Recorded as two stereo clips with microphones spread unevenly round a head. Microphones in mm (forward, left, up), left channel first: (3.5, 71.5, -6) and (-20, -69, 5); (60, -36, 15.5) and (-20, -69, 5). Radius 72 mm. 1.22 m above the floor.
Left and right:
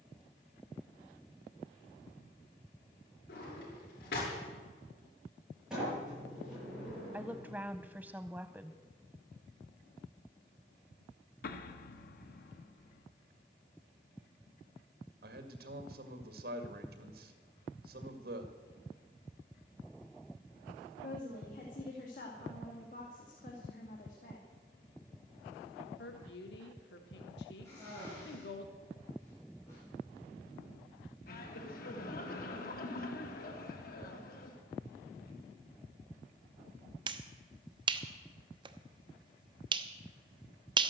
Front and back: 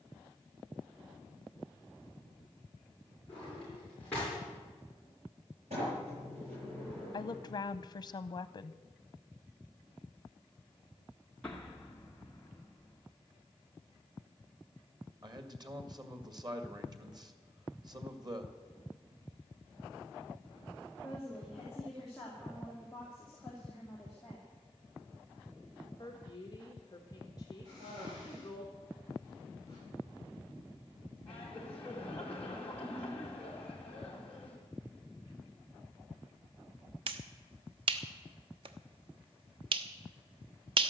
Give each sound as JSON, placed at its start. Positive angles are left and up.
{"t": 3.3, "sound": "a drawer", "azimuth_deg": 105, "distance_m": 6.0}
{"t": 5.7, "sound": "a sliding door", "azimuth_deg": 175, "distance_m": 9.0}
{"t": 7.1, "sound": "a woman speaking", "azimuth_deg": -15, "distance_m": 0.5}
{"t": 11.4, "sound": "an explosion", "azimuth_deg": 105, "distance_m": 1.2}
{"t": 15.2, "sound": "a man speaking", "azimuth_deg": -120, "distance_m": 2.0}
{"t": 21.0, "sound": "a woman speaking", "azimuth_deg": 115, "distance_m": 2.5}
{"t": 26.0, "sound": "a woman speaking", "azimuth_deg": 90, "distance_m": 1.5}
{"t": 27.6, "sound": "a cough", "azimuth_deg": 150, "distance_m": 7.5}
{"t": 31.3, "sound": "laughter", "azimuth_deg": 105, "distance_m": 2.5}
{"t": 37.1, "sound": "a finger snap", "azimuth_deg": -160, "distance_m": 0.9}